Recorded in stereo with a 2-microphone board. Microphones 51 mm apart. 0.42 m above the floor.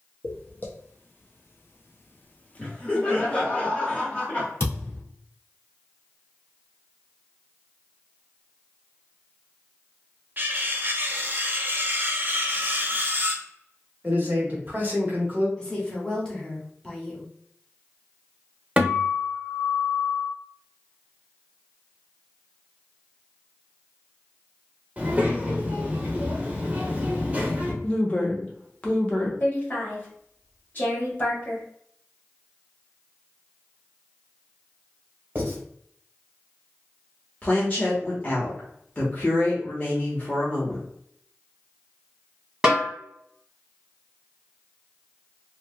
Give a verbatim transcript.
It is a depressing conclusion. Say farewell to her by you. Bluebird, Bluebird. thirty-five. Jerry Barker. Planchette went out, the curate remaining for a moment.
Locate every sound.
0.2 s footsteps: 35° left (ahead or behind), 1.1 m; by 3.5 s 5° left (ahead or behind), 0.9 m
2.6 s laughter: 25° left (ahead or behind), 1.4 m
4.6 s a thud: 50° left (ahead or behind), 1.8 m
10.4 s cutlery clinking: 35° right (ahead or behind), 0.6 m
14.0 s a man speaking: 35° right (ahead or behind), 1.3 m
15.6 s a woman speaking: 15° left (ahead or behind), 1.4 m
18.8 s a guitar: 20° right (ahead or behind), 1.0 m
25.0 s a child speaking: 30° right (ahead or behind), 1.1 m
27.8 s a woman speaking: 25° left (ahead or behind), 0.9 m
29.4 s a woman speaking: 40° left (ahead or behind), 1.8 m
35.4 s writing: 35° right (ahead or behind), 1.7 m
37.4 s a woman speaking: 30° left (ahead or behind), 1.1 m
42.6 s a snare drum: 10° right (ahead or behind), 1.5 m